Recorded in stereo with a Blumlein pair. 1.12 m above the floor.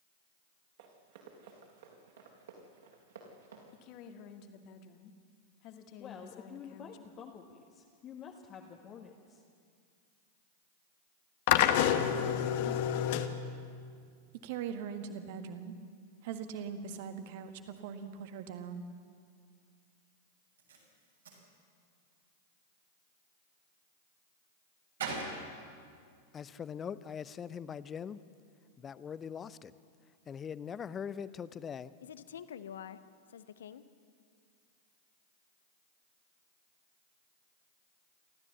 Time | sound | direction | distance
0.8 | running footsteps | 55° right | 4 m
3.7 | a woman speaking | 40° left | 1.9 m
6.0 | a woman speaking | 30° left | 1.7 m
11.5 | a drill | 50° left | 1.3 m
14.3 | a woman speaking | 50° right | 1.6 m
20.6 | tape being pulled | 65° right | 5.5 m
25.0 | a door slam | 60° right | 4.5 m
26.3 | a man speaking | 20° left | 0.7 m
32.0 | a woman speaking | 65° left | 0.9 m